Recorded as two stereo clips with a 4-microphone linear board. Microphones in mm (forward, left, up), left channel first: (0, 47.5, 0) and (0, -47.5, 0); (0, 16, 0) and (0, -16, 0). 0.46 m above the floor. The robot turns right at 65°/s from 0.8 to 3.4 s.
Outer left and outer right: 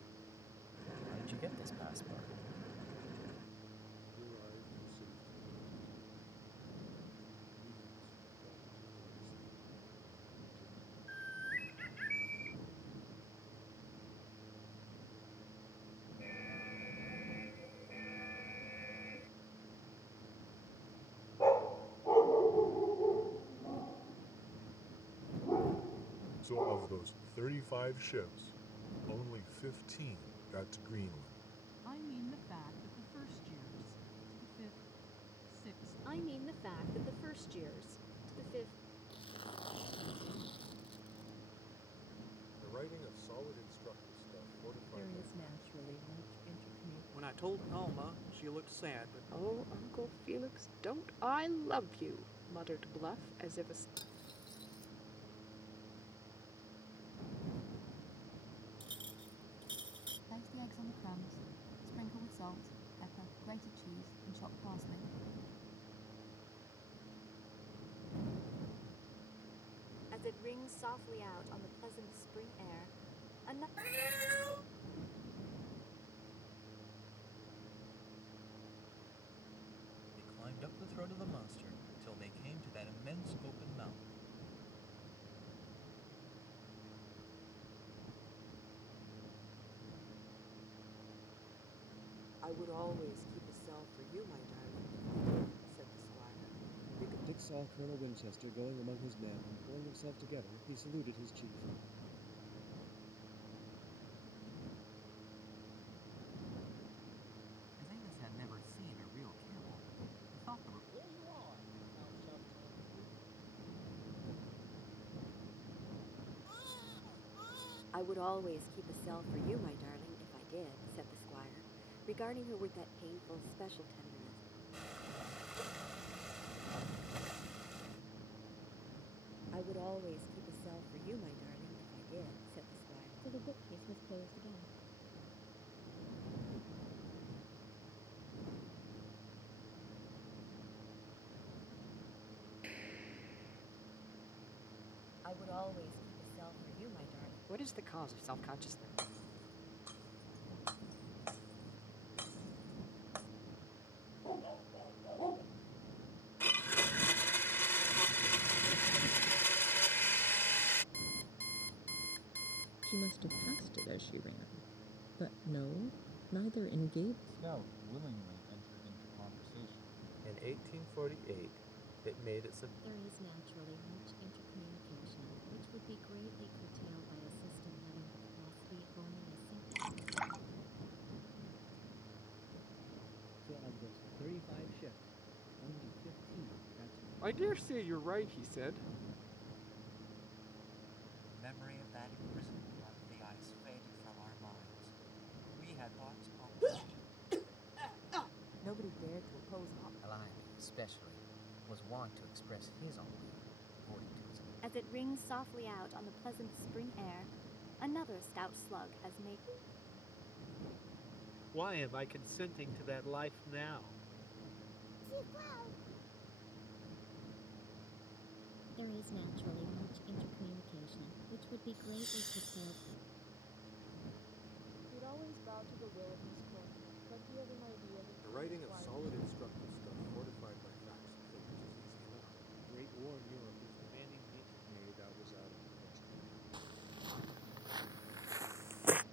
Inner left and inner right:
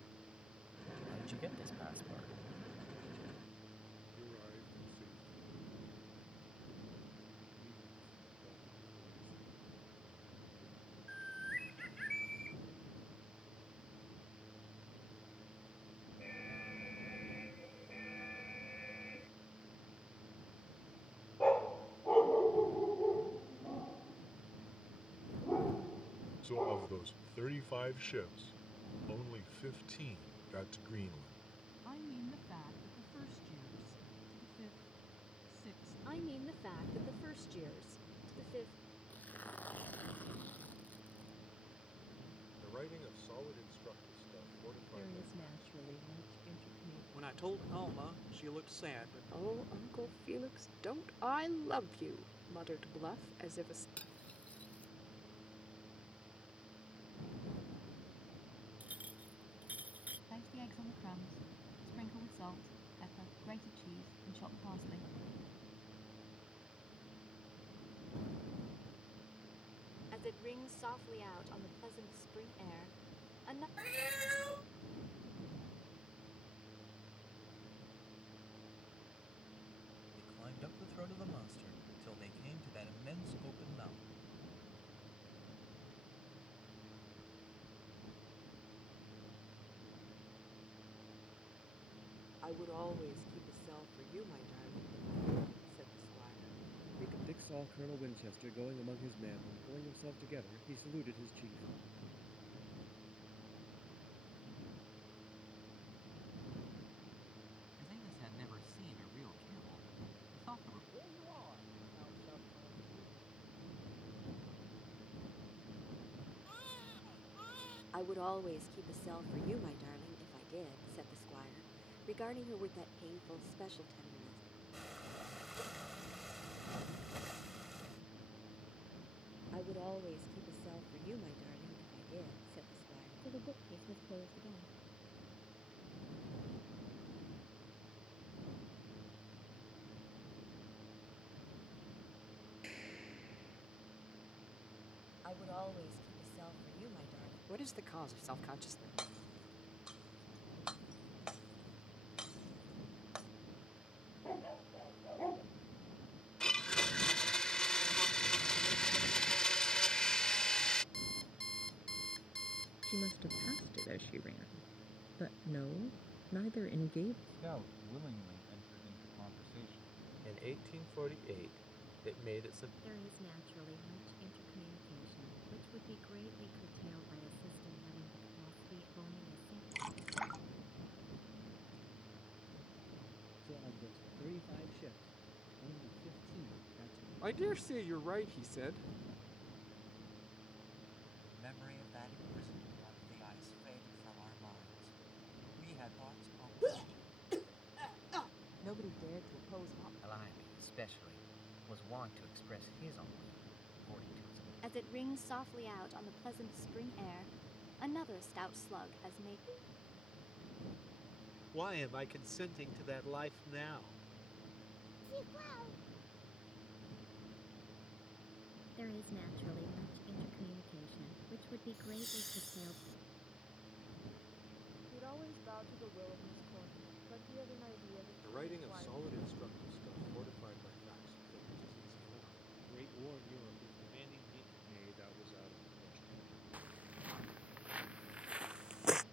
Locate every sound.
1.1 s a man speaking: 175° right; by 2.3 s 90° right
4.1 s a man speaking: 70° right (ahead or behind)
11.1 s a bird: 15° left (ahead or behind)
16.2 s an alarm: 25° left (ahead or behind)
21.4 s a dog barking: 35° left (ahead or behind)
26.4 s a man speaking: 35° left (ahead or behind)
31.9 s a woman speaking: 5° right (ahead or behind)
36.0 s a woman speaking: 5° right (ahead or behind)
39.1 s tearing paper: 85° left
42.6 s a man speaking: 40° left (ahead or behind)
44.9 s a woman speaking: 25° left (ahead or behind)
47.1 s a man speaking: 25° right (ahead or behind)
49.3 s a woman speaking: 10° right (ahead or behind)
54.0 s cutlery clinking: 55° left (ahead or behind)
58.8 s a clink: 65° right (ahead or behind)
60.3 s a woman speaking: 45° left (ahead or behind)
70.1 s a woman speaking: 30° left (ahead or behind)
73.8 s a cat meowing: 25° right (ahead or behind)
80.2 s a man speaking: centre (ahead or behind)
86.7 s knocking: 35° left (ahead or behind)
92.4 s a woman speaking: 40° right (ahead or behind)
97.3 s a man speaking: 75° right (ahead or behind)
107.8 s a man speaking: 30° right (ahead or behind)
110.9 s a man speaking: 80° right
116.5 s a baby crying: 45° left (ahead or behind)
117.9 s a woman speaking: 20° left (ahead or behind)
124.7 s breathing: 5° right (ahead or behind)
129.5 s a woman speaking: 20° right (ahead or behind)
133.2 s a woman speaking: 65° left (ahead or behind)
142.6 s an explosion: 15° right (ahead or behind)
145.2 s a woman speaking: 15° left (ahead or behind)
147.5 s a man speaking: 10° left (ahead or behind)
149.0 s hammering: 25° right (ahead or behind)
154.2 s a dog barking: 70° left (ahead or behind)
156.4 s a blender: 25° left (ahead or behind)
160.9 s an alarm clock: 20° left (ahead or behind)
162.9 s a woman speaking: 60° left (ahead or behind)
167.3 s a man speaking: 60° right (ahead or behind)
170.2 s a man speaking: 35° right (ahead or behind)
172.8 s a woman speaking: 60° right (ahead or behind)
179.7 s dripping: 5° right (ahead or behind)
183.4 s a man speaking: 15° left (ahead or behind)
187.2 s a man speaking: 15° right (ahead or behind)
191.3 s a man speaking: 5° left (ahead or behind)
196.6 s a shout: 5° right (ahead or behind)
198.6 s a woman speaking: 20° left (ahead or behind)
200.0 s a man speaking: 55° left (ahead or behind)
204.6 s a woman speaking: 20° left (ahead or behind)
209.5 s a cowbell: 55° right (ahead or behind)
211.5 s a man speaking: 15° left (ahead or behind)
215.0 s a child speaking: 35° left (ahead or behind)
218.8 s a woman speaking: 70° left (ahead or behind)
221.7 s laughter: 5° left (ahead or behind)
224.9 s a woman speaking: 70° right (ahead or behind)
228.2 s a man speaking: 30° left (ahead or behind)
232.6 s a man speaking: 30° right (ahead or behind)
234.7 s a man speaking: 45° right (ahead or behind)
236.5 s footsteps: 65° right (ahead or behind); by 239.0 s 15° right (ahead or behind)